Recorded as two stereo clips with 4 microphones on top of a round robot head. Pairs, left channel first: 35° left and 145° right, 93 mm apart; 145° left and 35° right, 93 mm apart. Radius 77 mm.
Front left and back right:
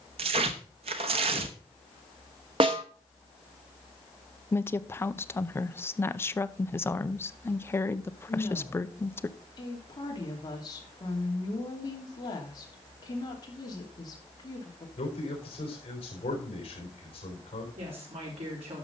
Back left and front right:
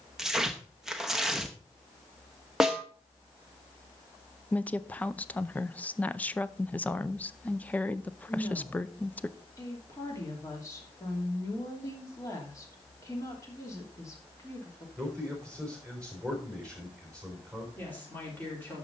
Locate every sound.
0.2 s tearing paper: 120° right, 0.7 m
2.6 s a snare drum: 120° right, 0.8 m
4.5 s a woman speaking: 80° left, 0.6 m
8.3 s a woman speaking: 85° left, 2.5 m
15.0 s a man speaking: 65° left, 4 m
17.8 s a woman speaking: 145° right, 4 m